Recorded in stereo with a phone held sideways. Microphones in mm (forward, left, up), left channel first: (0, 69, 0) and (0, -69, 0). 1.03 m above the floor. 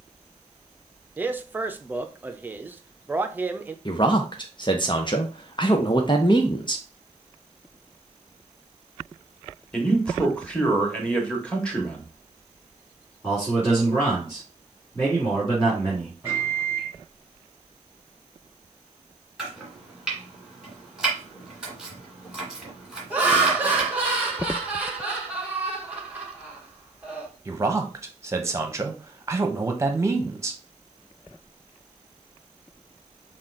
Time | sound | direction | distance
1.2 | a man speaking | 15° right (ahead or behind) | 0.6 m
3.9 | a man speaking | 40° left (ahead or behind) | 0.6 m
9.7 | a man speaking | 10° left (ahead or behind) | 1.5 m
13.2 | a man speaking | 20° left (ahead or behind) | 2.5 m
16.2 | a microwave | 15° right (ahead or behind) | 2.5 m
19.4 | chopping | 5° right (ahead or behind) | 2 m
23.1 | laughter | 10° right (ahead or behind) | 2 m
27.4 | a man speaking | 25° right (ahead or behind) | 0.9 m